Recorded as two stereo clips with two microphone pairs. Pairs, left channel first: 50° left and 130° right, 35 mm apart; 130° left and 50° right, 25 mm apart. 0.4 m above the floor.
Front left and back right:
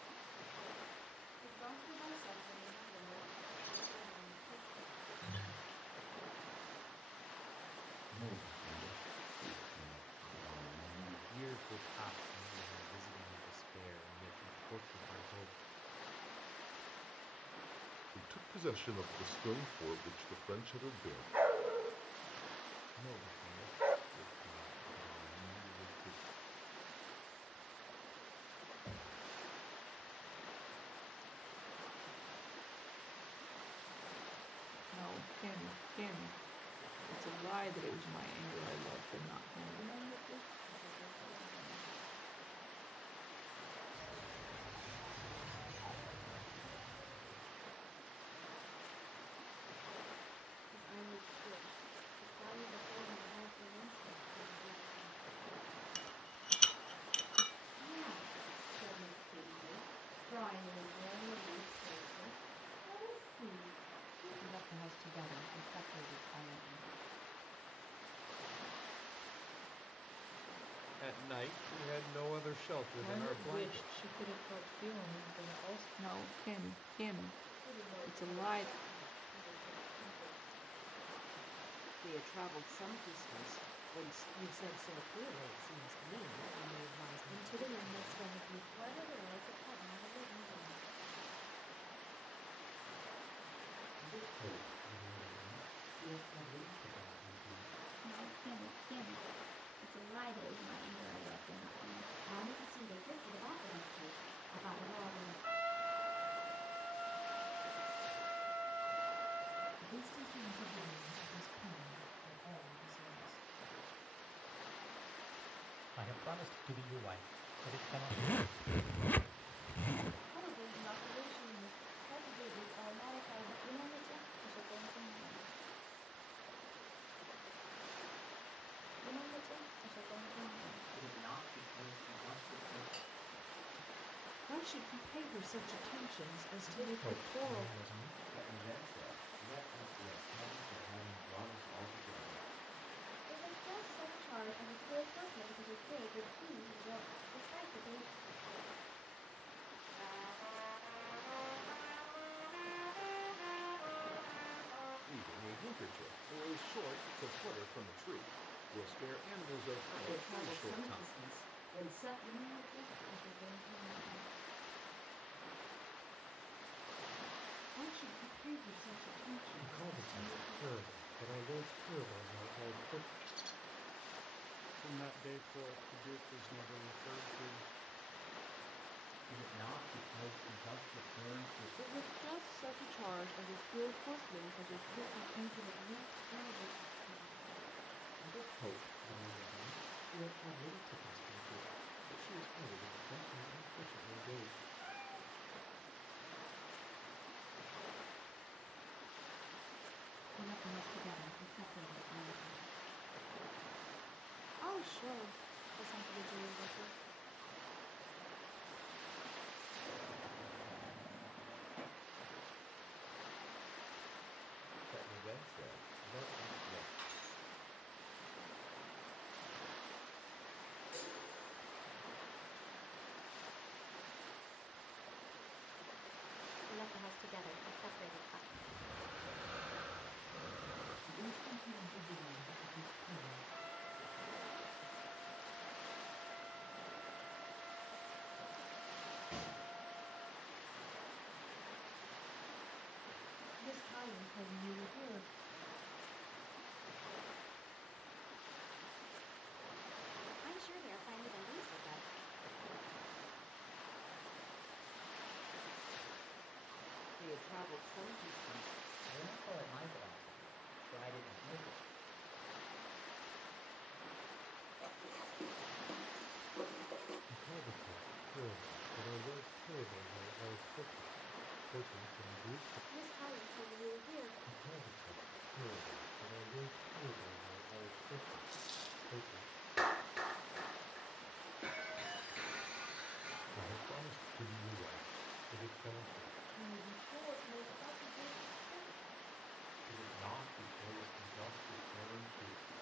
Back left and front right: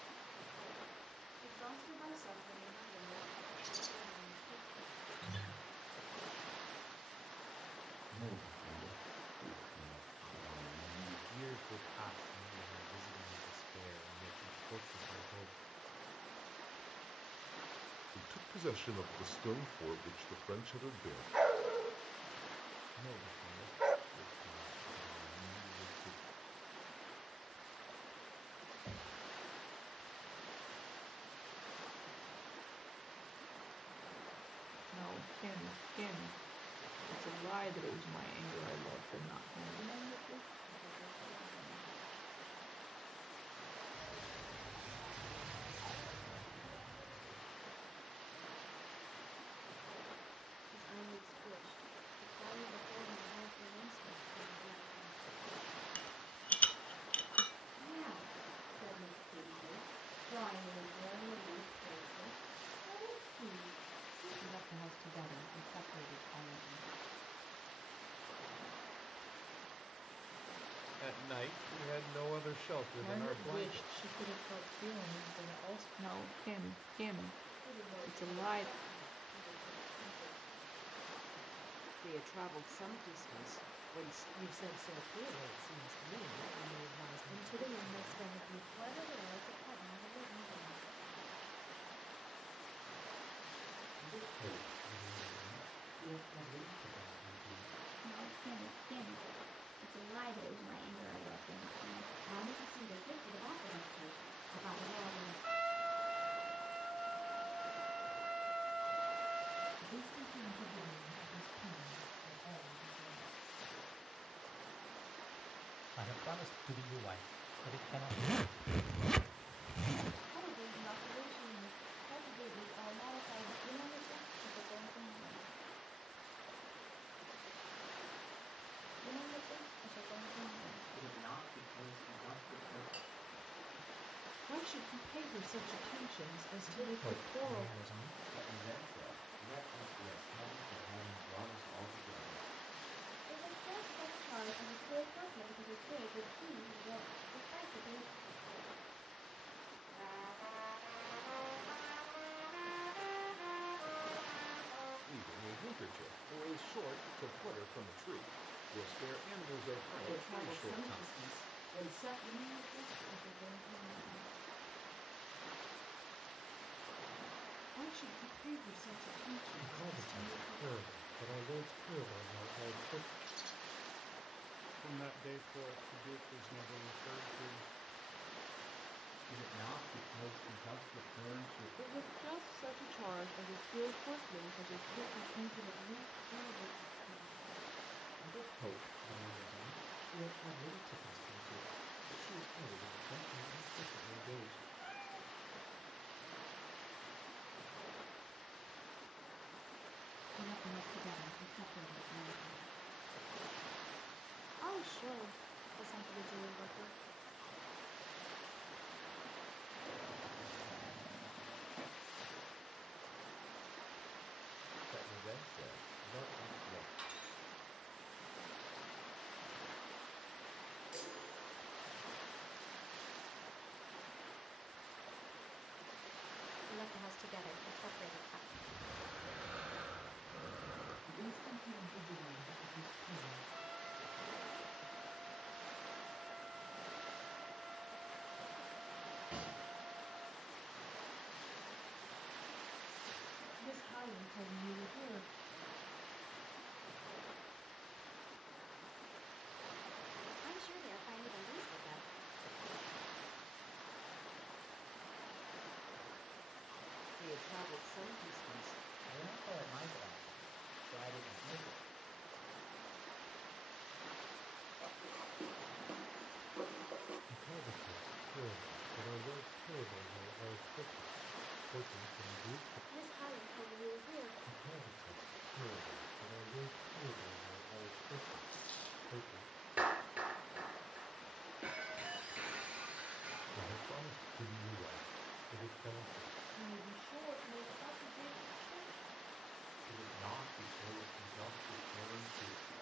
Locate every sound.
1.4 s a woman speaking: 10° left, 3 m
3.6 s a bird: 40° left, 3 m
5.2 s a guitar: 30° left, 3.5 m
8.1 s a man speaking: 105° right, 5 m
11.3 s a man speaking: straight ahead, 0.8 m
18.1 s a man speaking: 90° right, 1.0 m
21.3 s a dog barking: 110° right, 0.5 m
23.0 s a man speaking: 20° right, 1.2 m
28.9 s knocking: 125° left, 1.2 m
34.9 s a woman speaking: 140° left, 1.2 m
39.8 s a woman speaking: 95° right, 7 m
43.9 s a bird: 80° right, 8 m
50.7 s a woman speaking: 135° right, 1.3 m
56.0 s a rattle: 120° left, 0.9 m
57.8 s a woman speaking: 75° right, 5.5 m
64.4 s a woman speaking: 145° left, 2.5 m
71.0 s a man speaking: 125° left, 1.0 m
73.0 s a woman speaking: 5° left, 1.4 m
76.0 s a woman speaking: straight ahead, 0.8 m
77.7 s a woman speaking: 105° right, 6.5 m
82.0 s a woman speaking: 35° left, 1.0 m
84.3 s a woman speaking: 5° right, 1.2 m
87.3 s a woman speaking: 55° right, 1.2 m
88.7 s a woman speaking: straight behind, 1.4 m
94.0 s a man speaking: 110° right, 7 m
98.0 s a woman speaking: 90° right, 5 m
102.3 s a woman speaking: 70° right, 4.5 m
105.4 s a trumpet: 115° right, 4.5 m
109.8 s a woman speaking: 145° left, 5 m
116.0 s a man speaking: 175° right, 1.6 m
118.1 s a zipper: 60° left, 0.5 m
120.3 s a woman speaking: 160° left, 2.5 m
123.6 s a woman speaking: 125° left, 1.3 m
129.0 s a woman speaking: 130° left, 1.2 m
130.9 s a man speaking: 150° left, 4.5 m
132.9 s a bell: 65° right, 2 m
134.5 s a woman speaking: 35° right, 1.0 m
136.7 s a man speaking: 155° right, 1.6 m
138.3 s a man speaking: 85° right, 7 m
143.3 s a woman speaking: 50° right, 2.0 m
149.9 s a trumpet: 85° right, 8 m
155.1 s a man speaking: 80° right, 0.8 m
160.0 s a woman speaking: 100° right, 7.5 m
162.2 s a woman speaking: 85° right, 6 m
167.8 s a woman speaking: 170° right, 3.5 m
169.6 s a man speaking: 70° right, 1.4 m
173.2 s a bird: 85° right, 1.4 m
174.8 s a man speaking: 5° right, 0.8 m
179.3 s a man speaking: 75° left, 3 m
181.8 s a woman speaking: 30° right, 0.9 m
185.2 s a woman speaking: 95° right, 5 m
188.2 s a man speaking: 25° left, 1.6 m
194.8 s a cat meowing: 170° right, 2.5 m
200.4 s a woman speaking: 155° left, 4.5 m
204.6 s a woman speaking: 170° right, 0.7 m
209.8 s a rattle: 95° right, 8.5 m
214.9 s a man speaking: 50° right, 1.3 m
217.0 s cutlery clinking: 90° right, 5.5 m
220.9 s a chime: 105° right, 7 m
226.7 s a woman speaking: 60° left, 1.6 m
228.5 s breathing: 85° right, 4.5 m
231.1 s a woman speaking: 70° right, 8 m
233.5 s a trumpet: 110° right, 8 m
239.3 s a gunshot: 75° right, 7 m
243.6 s a woman speaking: 170° left, 2.5 m
250.4 s a woman speaking: 75° right, 1.1 m
257.2 s a woman speaking: 55° left, 1.3 m
259.1 s a man speaking: 20° left, 1.8 m
264.8 s dishes clattering: 60° right, 5.5 m
267.3 s a man speaking: 60° left, 1.0 m
272.9 s a woman speaking: 75° right, 1.4 m
274.5 s a man speaking: 45° left, 1.6 m
278.5 s a dropped coin: 135° left, 3 m
279.8 s a clap: 45° right, 5 m
281.6 s breaking glass: 70° right, 3 m
283.6 s a man speaking: 145° left, 1.0 m
286.6 s a woman speaking: 40° left, 2 m
289.9 s a man speaking: 15° right, 3.5 m